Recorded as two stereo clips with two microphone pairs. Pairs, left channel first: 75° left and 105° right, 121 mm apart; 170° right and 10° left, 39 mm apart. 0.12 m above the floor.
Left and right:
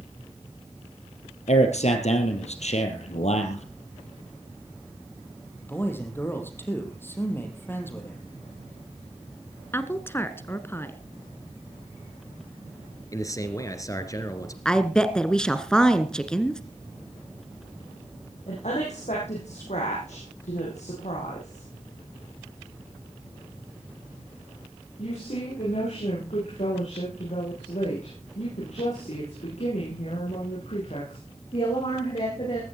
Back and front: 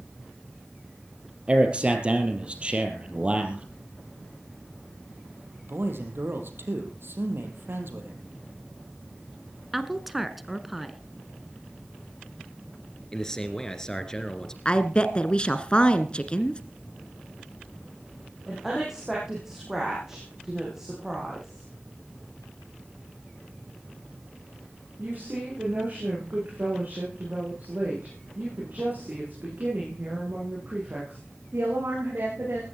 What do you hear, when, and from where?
1.5 s a man speaking: 70° left, 3 m
5.6 s a man speaking: 5° left, 3.5 m
9.7 s a woman speaking: 85° left, 1.3 m
13.1 s a man speaking: 125° left, 2.5 m
14.7 s a woman speaking: 155° left, 1.5 m
18.5 s a woman speaking: 90° left, 6.5 m
25.0 s a woman speaking: 50° left, 8 m
31.5 s a woman speaking: 40° left, 10 m